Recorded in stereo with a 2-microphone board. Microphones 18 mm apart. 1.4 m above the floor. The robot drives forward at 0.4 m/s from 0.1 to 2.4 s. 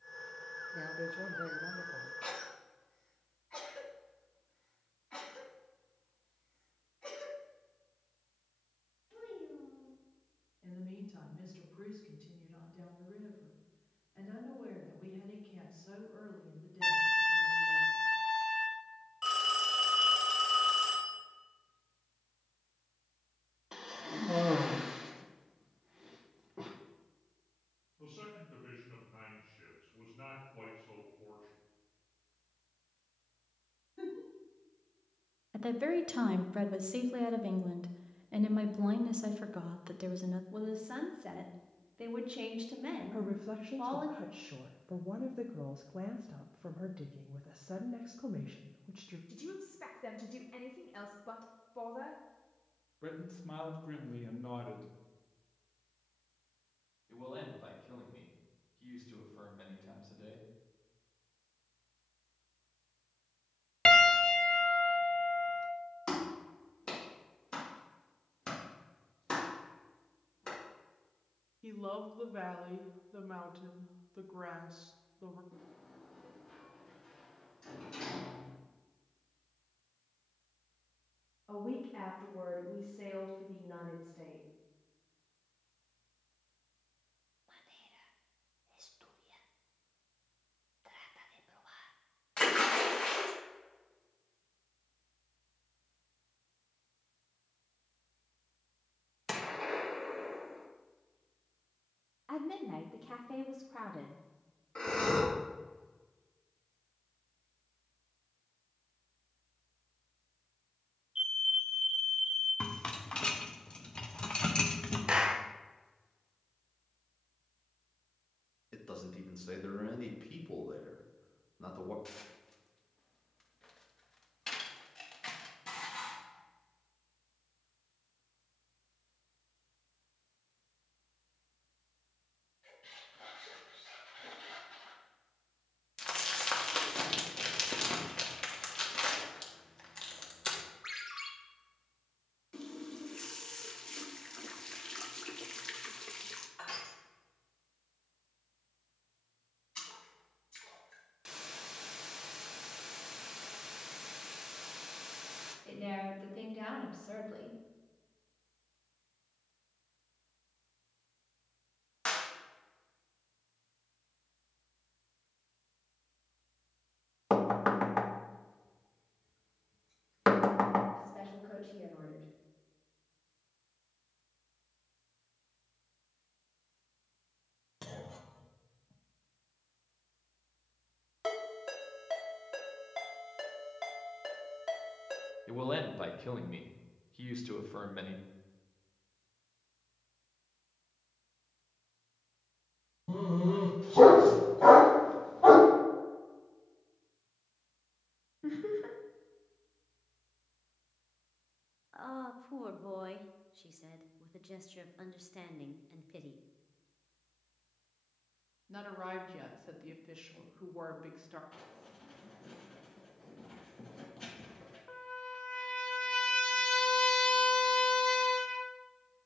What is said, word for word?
Yeah, they're doing very wonderful. In the meantime, Mister Preuss continued on down the river, and unaware that we had encamped so early in the day, was lost. The second division of nine ships was not quite so fortunate. At that very time Fred was safely out of England, and in my blindness I forgot that there was another. When the sun set, they would change to men. Her reflections were cut short, for one of the girls glanced up from her digging with a sudden exclamation which drew. Did you expect them to do anything else but bother? Breton smiled grimly and nodded. It will end by killing me, he used to affirm many times a day. He loved the valley, the mountain, the grass, the... A week afterward, we sailed for the United States. Madera es tuya. Trata de probar. At midnight, the cafe was crowded. It doesn't even say there are any people there. Not the wa- It narrowed the thing down absurdly. A special coach he had ordered. It will end by killing me, he used to affirm many. Ah, poor boy, she said, with a gesture of understanding and pity. Not arrived yet, said the official, who wore a big star.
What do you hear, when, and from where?
0.7 s a man speaking: 40° right (ahead or behind), 0.5 m; by 2.1 s 20° right (ahead or behind), 0.9 m
2.2 s a cough: 65° left (ahead or behind), 2.0 m
9.1 s a child speaking: 70° left (ahead or behind), 3.5 m
10.6 s a woman speaking: 85° left, 3.5 m
16.8 s a trumpet: 30° left (ahead or behind), 0.7 m
19.2 s a phone ringing: 20° right (ahead or behind), 2 m
23.7 s a cough: 25° right (ahead or behind), 0.7 m
28.0 s a man speaking: 85° left, 2.5 m
34.0 s a giggle: 55° left (ahead or behind), 1.9 m
35.5 s a woman speaking: 65° right (ahead or behind), 0.7 m
40.5 s a woman speaking: 80° right, 1.1 m
43.1 s a woman speaking: 45° right (ahead or behind), 0.5 m
49.3 s a woman speaking: 60° left (ahead or behind), 0.7 m
53.0 s a man speaking: 60° left (ahead or behind), 1.4 m
57.1 s a man speaking: 65° left (ahead or behind), 3.5 m
63.9 s a piano: 55° left (ahead or behind), 0.7 m
66.1 s a clap: 55° left (ahead or behind), 2.5 m
71.6 s a woman speaking: 35° right (ahead or behind), 0.6 m
75.5 s a sliding door: 45° left (ahead or behind), 2.5 m
81.5 s a woman speaking: 40° left (ahead or behind), 2.5 m
87.5 s whispering: 50° right (ahead or behind), 0.7 m
92.4 s a splash: 65° left (ahead or behind), 3.5 m
99.3 s a gunshot: centre (ahead or behind), 1.3 m
102.3 s a woman speaking: centre (ahead or behind), 0.8 m
104.8 s breathing: 65° left (ahead or behind), 3 m
111.2 s a fire alarm: 45° right (ahead or behind), 1.3 m
112.6 s a rattle: 55° left (ahead or behind), 0.8 m
115.1 s a clap: 60° right (ahead or behind), 0.6 m
118.7 s a man speaking: 50° left (ahead or behind), 1.4 m
122.0 s dishes clattering: 20° left (ahead or behind), 0.9 m
125.7 s dishes clattering: 45° left (ahead or behind), 1.4 m
132.6 s a squeak: 70° left (ahead or behind), 3.5 m
136.0 s crumpling: 40° left (ahead or behind), 1.2 m
140.8 s a ringtone: 25° right (ahead or behind), 1.5 m
142.5 s a running tap: 35° left (ahead or behind), 0.7 m
146.6 s crushing: 85° left, 3.5 m
149.8 s a splash: 55° left (ahead or behind), 2.5 m
151.2 s a hiss: 25° right (ahead or behind), 0.8 m
155.7 s a woman speaking: 70° left (ahead or behind), 2.5 m
162.1 s a clap: 65° left (ahead or behind), 1.1 m
167.3 s knocking: 25° right (ahead or behind), 0.6 m
170.9 s a woman speaking: 55° left (ahead or behind), 3 m
177.8 s a clunk: 15° left (ahead or behind), 0.6 m
181.2 s a ringtone: 25° right (ahead or behind), 2.0 m
185.5 s a man speaking: 55° left (ahead or behind), 0.9 m
193.1 s a dog barking: 55° left (ahead or behind), 2.5 m
198.4 s laughter: 10° left (ahead or behind), 1.0 m
201.9 s a woman speaking: 10° right (ahead or behind), 0.7 m
208.7 s a woman speaking: 45° right (ahead or behind), 1.1 m
211.5 s writing: 35° left (ahead or behind), 2.5 m
214.9 s a trumpet: 75° left (ahead or behind), 0.9 m